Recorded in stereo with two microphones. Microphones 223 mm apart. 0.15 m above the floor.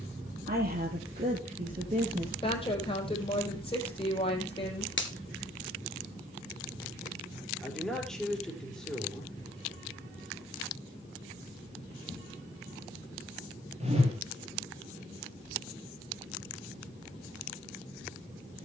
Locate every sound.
0.5 s a woman speaking: 45° right (ahead or behind), 4.5 m; by 2.3 s 30° right (ahead or behind), 4.5 m
2.4 s a woman speaking: 25° left (ahead or behind), 4.5 m
5.0 s a finger snap: 60° left (ahead or behind), 1.7 m
7.6 s a man speaking: 5° left (ahead or behind), 4 m
13.8 s a whoosh: 30° right (ahead or behind), 4 m